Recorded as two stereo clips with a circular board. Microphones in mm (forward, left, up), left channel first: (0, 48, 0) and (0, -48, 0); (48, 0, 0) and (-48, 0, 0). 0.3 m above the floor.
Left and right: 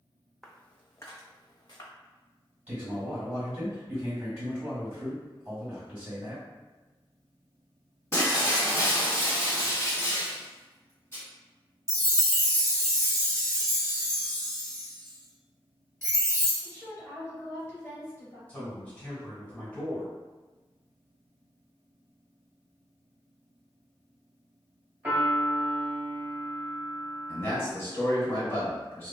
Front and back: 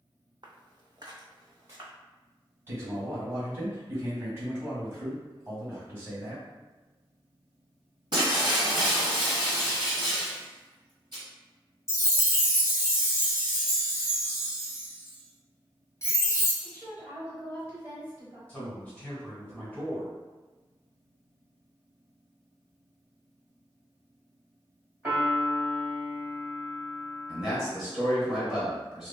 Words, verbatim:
Take some more water. Washington, you can't drink too much water with fruit. All the doctors say that. Richard, I will go auf die Fenster. Someone was tampering with my door. And that's the story of my button.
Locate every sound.
0.4 s footsteps: straight behind, 0.5 m; by 1.9 s 130° left, 1.2 m
2.7 s a man speaking: 145° right, 1.7 m
8.1 s breaking glass: 150° left, 1.5 m
11.9 s a chime: 45° right, 0.8 m
16.6 s a woman speaking: 135° left, 1.7 m
18.5 s a man speaking: 45° left, 1.4 m
25.0 s a piano: 140° right, 1.4 m
27.3 s a man speaking: 95° left, 0.9 m